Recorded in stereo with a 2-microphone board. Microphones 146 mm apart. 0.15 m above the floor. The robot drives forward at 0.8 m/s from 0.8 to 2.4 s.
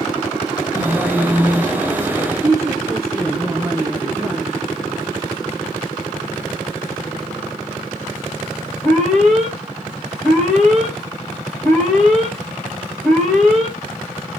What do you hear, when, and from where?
0.7 s a woman speaking: 15° left (ahead or behind), 2.5 m; by 2.3 s 10° left (ahead or behind), 3.5 m
2.4 s a woman speaking: 20° right (ahead or behind), 1.6 m
8.8 s an alarm: centre (ahead or behind), 4.5 m